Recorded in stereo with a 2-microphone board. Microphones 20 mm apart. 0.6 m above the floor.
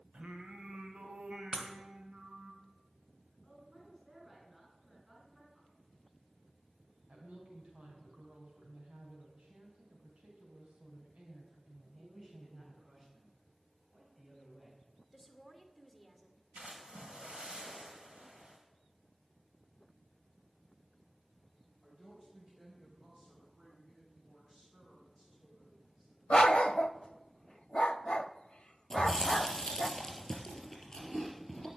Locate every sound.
0.1 s singing: 80° right, 2.0 m
1.5 s breaking glass: 40° right (ahead or behind), 2 m
3.4 s a woman speaking: 10° right (ahead or behind), 8 m
7.1 s a woman speaking: 80° right, 3.5 m
11.8 s a man speaking: 15° right (ahead or behind), 6.5 m
15.1 s a woman speaking: 5° right (ahead or behind), 2 m
16.6 s a splash: 65° right (ahead or behind), 5 m
21.8 s a woman speaking: 25° right (ahead or behind), 4 m
26.3 s a dog barking: 60° left (ahead or behind), 0.6 m
28.9 s chewing: 30° left (ahead or behind), 3 m